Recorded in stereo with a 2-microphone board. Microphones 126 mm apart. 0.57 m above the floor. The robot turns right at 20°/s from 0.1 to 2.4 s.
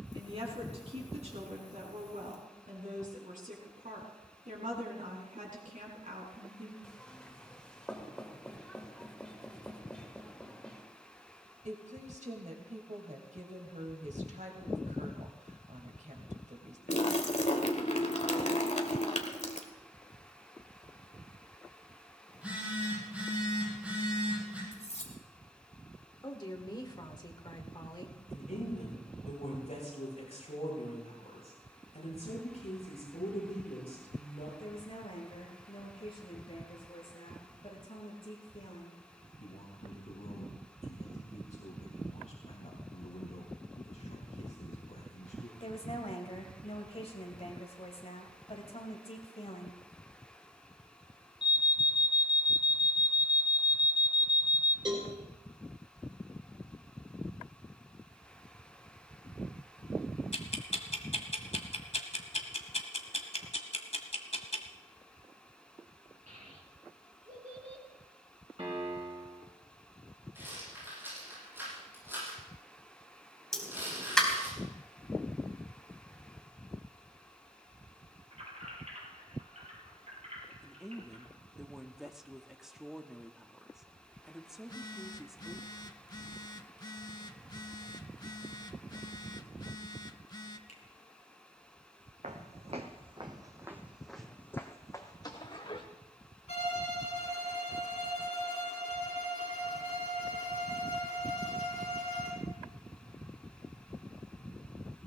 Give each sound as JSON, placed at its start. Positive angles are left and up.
{"t": 0.1, "sound": "a woman speaking", "azimuth_deg": -135, "distance_m": 5.0}
{"t": 6.8, "sound": "knocking", "side_deg": 10, "distance_m": 2.0}
{"t": 11.7, "sound": "a woman speaking", "side_deg": -75, "distance_m": 3.0}
{"t": 16.9, "sound": "a splash", "side_deg": 65, "distance_m": 1.7}
{"t": 22.3, "sound": "a phone buzzing", "side_deg": -10, "distance_m": 7.5}
{"t": 24.7, "sound": "cutlery clinking", "side_deg": 70, "distance_m": 2.0}
{"t": 26.2, "sound": "a woman speaking", "side_deg": 35, "distance_m": 1.9}
{"t": 28.3, "sound": "a woman speaking", "side_deg": 60, "distance_m": 9.5}
{"t": 34.6, "sound": "a woman speaking", "side_deg": 45, "distance_m": 7.0}
{"t": 39.4, "sound": "a man speaking", "side_deg": 70, "distance_m": 3.5}
{"t": 45.6, "sound": "a woman speaking", "side_deg": 55, "distance_m": 3.0}
{"t": 51.4, "sound": "an alarm", "side_deg": 40, "distance_m": 0.5}
{"t": 54.9, "sound": "a cowbell", "side_deg": -35, "distance_m": 3.5}
{"t": 60.3, "sound": "ticking", "side_deg": 55, "distance_m": 1.4}
{"t": 66.3, "sound": "a child speaking", "side_deg": -75, "distance_m": 6.0}
{"t": 68.6, "sound": "a piano", "side_deg": -50, "distance_m": 5.5}
{"t": 70.3, "sound": "a rattle", "side_deg": -15, "distance_m": 10.0}
{"t": 73.5, "sound": "a pop", "side_deg": 5, "distance_m": 4.0}
{"t": 78.3, "sound": "keys jangling", "side_deg": -60, "distance_m": 7.0}
{"t": 80.6, "sound": "a woman speaking", "side_deg": -5, "distance_m": 0.9}
{"t": 84.6, "sound": "a phone buzzing", "side_deg": 30, "distance_m": 0.6}
{"t": 90.7, "sound": "a finger snap", "side_deg": 70, "distance_m": 3.0}
{"t": 92.2, "sound": "footsteps", "side_deg": -65, "distance_m": 2.0}
{"t": 96.5, "sound": "a violin", "side_deg": 55, "distance_m": 6.5}